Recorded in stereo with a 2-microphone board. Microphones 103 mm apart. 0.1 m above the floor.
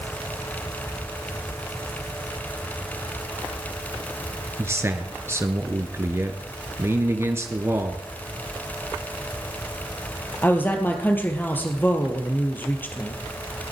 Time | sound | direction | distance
4.6 | a man speaking | 25° right (ahead or behind) | 1.5 m
10.4 | a woman speaking | 20° left (ahead or behind) | 2.5 m